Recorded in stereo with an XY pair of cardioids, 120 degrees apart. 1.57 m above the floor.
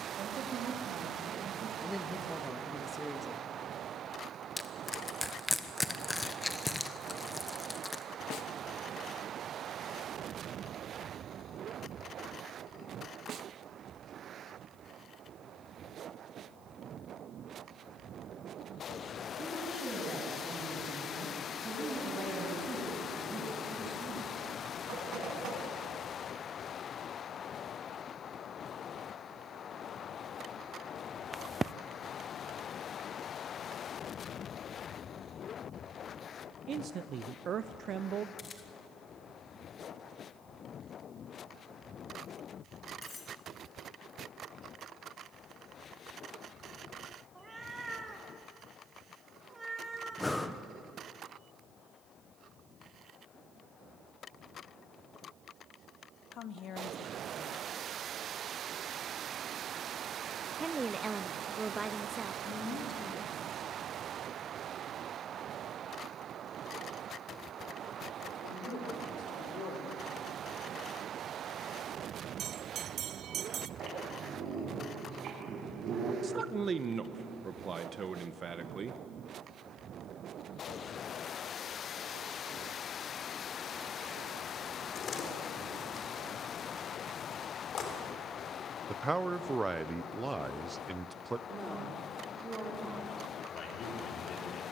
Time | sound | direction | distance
0.2 | a woman speaking | 50° right | 3 m
1.8 | a man speaking | 10° left | 1.9 m
4.6 | crushing | 15° left | 1.3 m
8.3 | a snare drum | 65° left | 1.4 m
13.3 | a snare drum | 50° right | 0.6 m
19.4 | a woman speaking | 20° right | 9.5 m
24.9 | knocking | 55° right | 7.5 m
31.3 | a crack | 20° right | 0.5 m
36.7 | a man speaking | 50° right | 0.6 m
38.4 | a camera shutter | 40° left | 2 m
43.0 | cutlery clinking | 30° left | 4 m
47.4 | a cat meowing | 15° right | 2.5 m
50.2 | breathing | 15° left | 1.1 m
56.3 | a woman speaking | 60° left | 1.1 m
60.6 | a woman speaking | 20° right | 0.5 m
62.4 | a woman speaking | 40° left | 3 m
68.3 | a woman speaking | 70° left | 5 m
72.4 | a bell | 55° right | 0.6 m
73.8 | a squeak | 55° right | 5 m
76.2 | a man speaking | 35° right | 1.2 m
85.0 | a door slam | 55° left | 3.5 m
88.9 | a man speaking | 10° right | 0.7 m
91.5 | a woman speaking | 15° right | 5 m
93.5 | a man speaking | 55° left | 5 m